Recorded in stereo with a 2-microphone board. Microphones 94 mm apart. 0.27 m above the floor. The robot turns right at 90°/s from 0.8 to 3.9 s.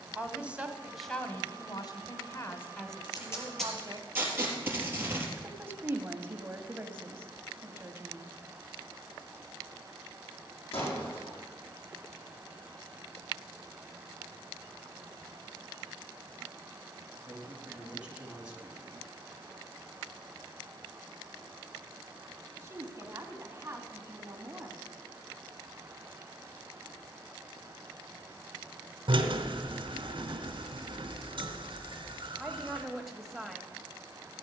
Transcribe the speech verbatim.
All this suffrage shouting Washington has as its single object. Just read one before the verses. I do not know what to decide.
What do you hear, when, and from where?
0.1 s a woman speaking: 15° right, 1.3 m; by 4.0 s 100° right, 1.3 m
3.0 s tape being pulled: 55° left (ahead or behind), 3 m; by 5.3 s 25° right (ahead or behind), 3 m
5.4 s a woman speaking: 20° right (ahead or behind), 1.3 m
10.7 s breaking glass: 75° left (ahead or behind), 5 m
17.1 s a man speaking: 10° right (ahead or behind), 2.5 m
22.6 s a woman speaking: 25° right (ahead or behind), 1.8 m
29.1 s a drill: 70° right (ahead or behind), 1.4 m
32.4 s a woman speaking: centre (ahead or behind), 1.2 m